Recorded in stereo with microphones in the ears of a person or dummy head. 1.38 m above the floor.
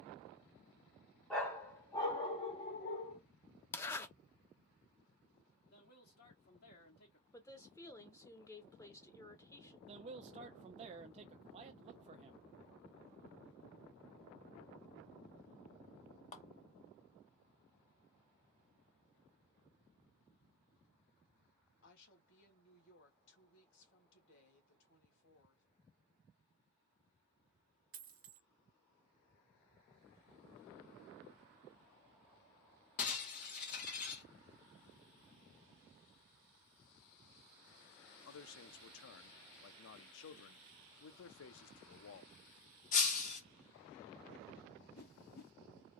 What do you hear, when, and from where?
1.3 s a dog barking: 10° left (ahead or behind), 1.5 m; by 3.2 s 45° left (ahead or behind), 2 m
3.7 s a zipper: 20° left (ahead or behind), 0.6 m
5.7 s a man speaking: 50° left (ahead or behind), 1.3 m
7.3 s a woman speaking: 15° left (ahead or behind), 1.1 m
9.9 s a man speaking: 25° right (ahead or behind), 0.5 m
16.3 s a clap: 35° left (ahead or behind), 1.0 m
21.8 s a woman speaking: 70° left (ahead or behind), 2.0 m
27.9 s a dropped coin: 45° right (ahead or behind), 1.1 m
33.0 s breaking glass: 55° left (ahead or behind), 2.5 m
38.3 s a man speaking: 70° left (ahead or behind), 0.7 m
42.9 s breaking glass: 40° left (ahead or behind), 1.0 m
45.0 s a whoosh: 50° left (ahead or behind), 0.6 m